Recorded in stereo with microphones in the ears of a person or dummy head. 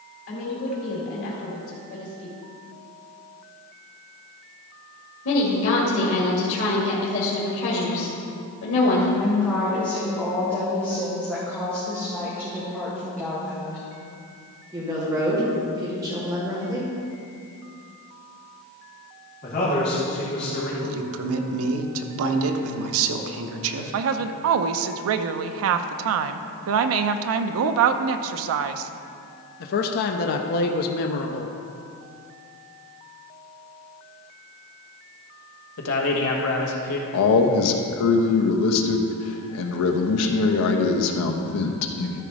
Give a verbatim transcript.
I mean, good meal and activity fell asleep. Many had gone to the island to try and get possession of her treasures, but no one had. And God saved all deadly sins that caused this night to depart from Galahad. You know the road? repeated Chauvelin roughly. With others, take the story. Will you permit me to bind it with my silk handkerchief? My husband always sits regularly half the time, that I may have time to go about and exercise. The first time that I played was memorable. The dilating apparatus appeared. All his early realistic and revolutionary ideas found vent in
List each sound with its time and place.
0.3 s a woman speaking: 70° left (ahead or behind), 3.5 m
5.2 s a woman speaking: 65° left (ahead or behind), 2 m
9.2 s a woman speaking: 10° left (ahead or behind), 1.8 m
14.7 s a woman speaking: 5° right (ahead or behind), 2.5 m
19.4 s a man speaking: 45° left (ahead or behind), 3.5 m
20.8 s a man speaking: 80° right, 1.0 m
23.9 s a woman speaking: 75° right (ahead or behind), 0.6 m
29.6 s a man speaking: 45° left (ahead or behind), 0.6 m
35.8 s a man speaking: 75° left (ahead or behind), 1.4 m
37.1 s a man speaking: 80° left, 1.1 m